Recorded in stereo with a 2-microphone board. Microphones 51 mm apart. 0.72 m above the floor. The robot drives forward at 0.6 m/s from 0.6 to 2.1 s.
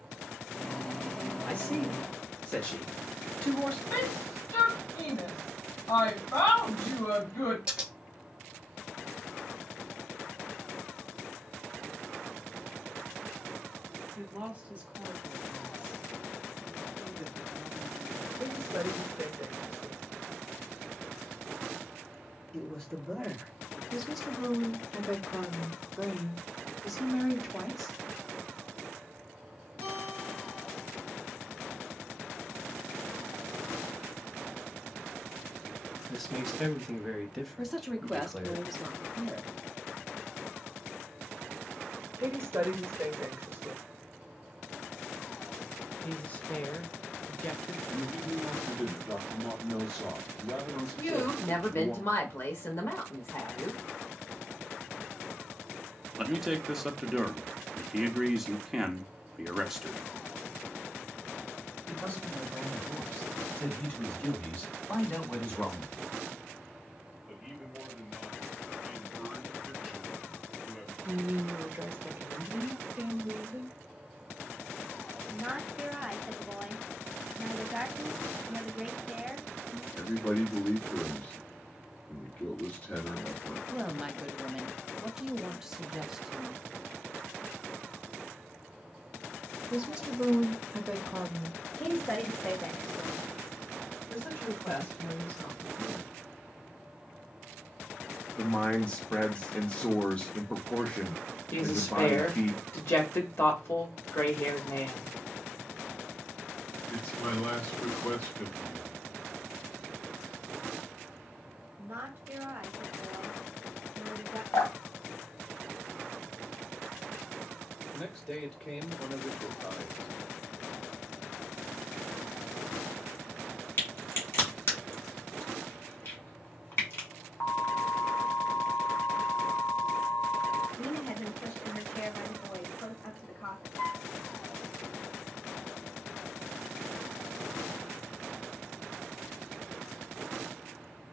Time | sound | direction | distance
1.4 | a man speaking | 30° left (ahead or behind) | 1.0 m
3.9 | a shout | 60° left (ahead or behind) | 1.0 m
7.7 | scissors | 20° right (ahead or behind) | 0.9 m
14.2 | a woman speaking | 30° right (ahead or behind) | 1.1 m
18.4 | a woman speaking | 40° right (ahead or behind) | 0.6 m
22.5 | a man speaking | 15° left (ahead or behind) | 1.3 m
23.9 | a woman speaking | centre (ahead or behind) | 1.0 m
29.8 | a guitar | 40° left (ahead or behind) | 2 m
36.1 | a man speaking | centre (ahead or behind) | 0.6 m
37.6 | a woman speaking | centre (ahead or behind) | 0.7 m
42.2 | a woman speaking | 50° right (ahead or behind) | 0.7 m
46.0 | a woman speaking | 30° left (ahead or behind) | 0.5 m
47.9 | a man speaking | 5° left (ahead or behind) | 0.9 m
51.0 | a woman speaking | 50° left (ahead or behind) | 0.9 m
56.2 | a man speaking | 5° right (ahead or behind) | 0.5 m
61.9 | a man speaking | 35° left (ahead or behind) | 2 m
67.3 | a man speaking | 5° right (ahead or behind) | 1.5 m
71.0 | a woman speaking | 45° right (ahead or behind) | 0.6 m
75.3 | a woman speaking | 15° right (ahead or behind) | 0.6 m
79.9 | a man speaking | 30° left (ahead or behind) | 1.7 m
83.7 | a woman speaking | 10° right (ahead or behind) | 0.5 m
89.7 | a woman speaking | 25° right (ahead or behind) | 0.5 m
91.8 | a woman speaking | 25° left (ahead or behind) | 0.9 m
94.1 | a woman speaking | 40° left (ahead or behind) | 2 m
98.4 | a man speaking | 20° left (ahead or behind) | 0.5 m
101.5 | a woman speaking | 55° left (ahead or behind) | 1.2 m
106.9 | a man speaking | 45° left (ahead or behind) | 1.5 m
111.8 | a woman speaking | 45° right (ahead or behind) | 0.8 m
114.5 | dripping | 70° left (ahead or behind) | 0.8 m
117.9 | a man speaking | 15° left (ahead or behind) | 1.6 m
123.8 | a crack | 45° left (ahead or behind) | 1.4 m
127.4 | an alarm | 60° left (ahead or behind) | 0.9 m
130.8 | a woman speaking | 40° left (ahead or behind) | 1.3 m
133.8 | a piano | 25° left (ahead or behind) | 0.9 m